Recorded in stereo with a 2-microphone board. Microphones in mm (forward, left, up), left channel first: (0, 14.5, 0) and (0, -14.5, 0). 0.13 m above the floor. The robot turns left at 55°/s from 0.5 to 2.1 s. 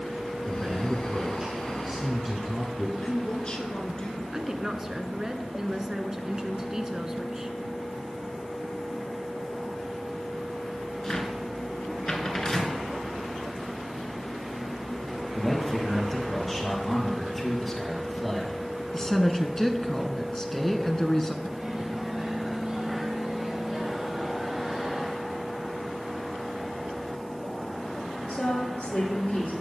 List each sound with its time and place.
0.5 s a man speaking: 85° right, 1.5 m; by 2.9 s 170° right, 1.5 m
3.0 s a woman speaking: 30° left (ahead or behind), 1.6 m
4.3 s a woman speaking: 20° right (ahead or behind), 1.1 m
11.0 s a cupboard door: 30° left (ahead or behind), 1.9 m
15.3 s a man speaking: 10° left (ahead or behind), 3.5 m
18.9 s a woman speaking: 20° left (ahead or behind), 1.1 m
21.4 s a microwave: 20° right (ahead or behind), 4.5 m
28.3 s a woman speaking: 50° left (ahead or behind), 5.5 m